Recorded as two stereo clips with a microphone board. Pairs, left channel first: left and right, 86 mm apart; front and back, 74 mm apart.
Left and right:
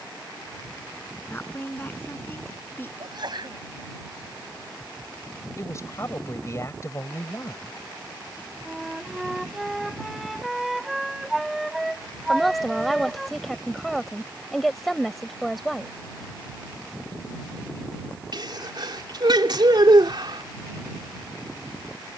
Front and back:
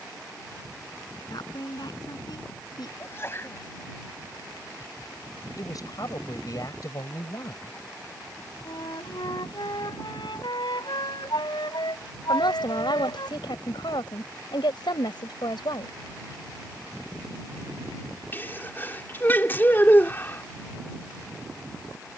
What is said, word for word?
Not bring back something? The It was probably the act of only one. But most of all, I want to see Captain Carlton and get some message for his wife. I did.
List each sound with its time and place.
1.3 s a woman speaking: 25° left
3.0 s a sneeze: 60° right
5.6 s a woman speaking: 35° left
8.7 s a flute: straight ahead
12.3 s a woman speaking: straight ahead
18.3 s a sneeze: 60° right